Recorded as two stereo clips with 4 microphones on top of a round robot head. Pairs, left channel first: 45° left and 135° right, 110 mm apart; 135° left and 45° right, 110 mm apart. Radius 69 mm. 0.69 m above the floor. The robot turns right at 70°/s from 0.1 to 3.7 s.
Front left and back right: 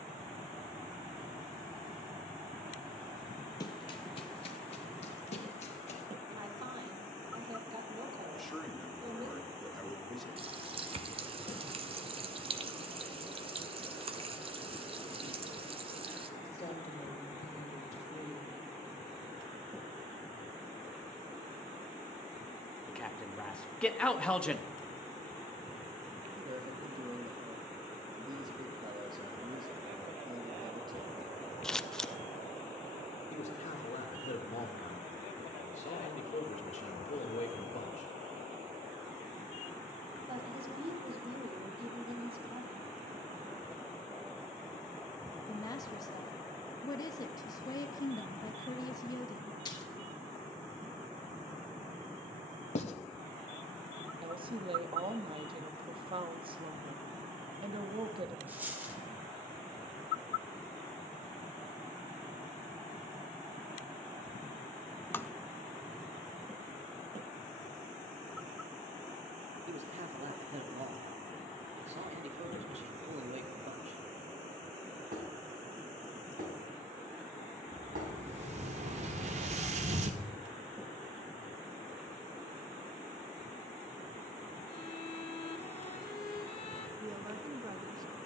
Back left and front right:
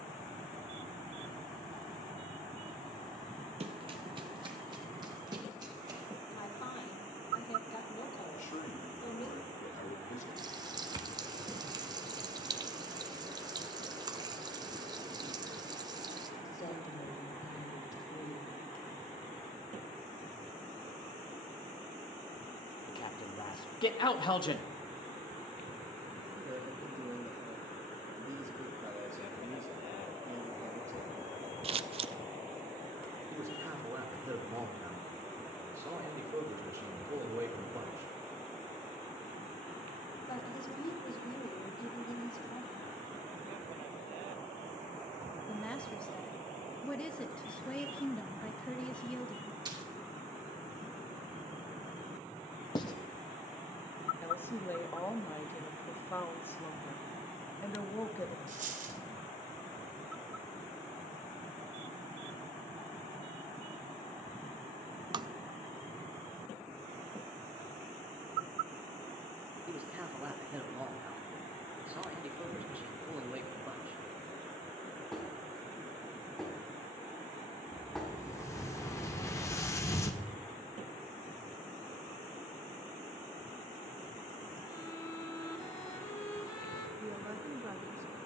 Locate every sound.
3.6 s running footsteps: 15° right, 1.1 m; by 6.2 s 10° left, 2 m
6.3 s a woman speaking: straight behind, 2.5 m
8.3 s a man speaking: 135° left, 2.5 m
10.4 s a running tap: 100° right, 0.9 m
16.4 s a woman speaking: 105° left, 3 m
22.9 s a man speaking: 120° left, 1.3 m
26.4 s a man speaking: 100° right, 1.1 m
31.6 s scissors: 40° right, 0.6 m
33.3 s a man speaking: 15° left, 2 m
40.3 s a woman speaking: 175° right, 2.5 m
45.5 s a woman speaking: 60° left, 0.8 m
49.6 s a splash: straight ahead, 1.8 m
52.8 s writing: 80° left, 1.3 m
54.2 s a woman speaking: 160° right, 1.0 m
58.5 s a dropped coin: 60° right, 1.5 m
65.1 s tapping: 20° right, 0.5 m
69.7 s a man speaking: 120° right, 1.7 m
75.1 s dishes clattering: 140° right, 3.5 m
77.7 s an explosion: 160° right, 1.2 m
84.7 s a violin: 80° left, 2.5 m
87.0 s a woman speaking: 100° right, 0.9 m